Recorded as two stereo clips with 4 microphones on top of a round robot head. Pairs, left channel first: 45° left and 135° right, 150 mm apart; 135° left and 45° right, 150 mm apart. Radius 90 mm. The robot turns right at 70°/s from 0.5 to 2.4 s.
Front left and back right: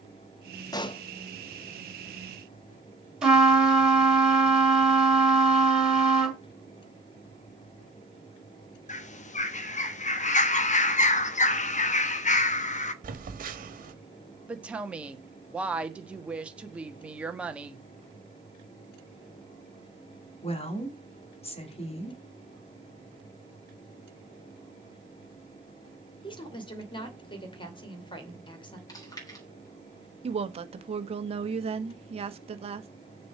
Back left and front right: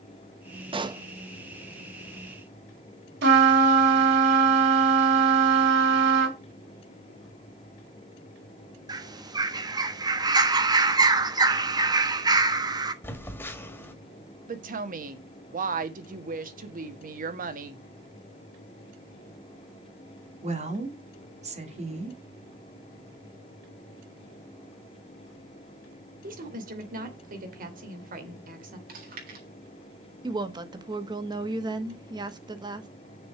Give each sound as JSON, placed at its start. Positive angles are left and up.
{"t": 0.7, "sound": "a pop", "azimuth_deg": -10, "distance_m": 0.8}
{"t": 3.2, "sound": "a trumpet", "azimuth_deg": -50, "distance_m": 4.0}
{"t": 8.9, "sound": "a bird", "azimuth_deg": 15, "distance_m": 1.0}
{"t": 13.0, "sound": "a phone buzzing", "azimuth_deg": -150, "distance_m": 1.6}
{"t": 14.5, "sound": "a woman speaking", "azimuth_deg": -55, "distance_m": 1.4}
{"t": 20.4, "sound": "a woman speaking", "azimuth_deg": -5, "distance_m": 2.5}
{"t": 26.2, "sound": "a woman speaking", "azimuth_deg": -15, "distance_m": 2.5}
{"t": 28.9, "sound": "chewing", "azimuth_deg": -20, "distance_m": 4.0}
{"t": 30.2, "sound": "a woman speaking", "azimuth_deg": -100, "distance_m": 1.3}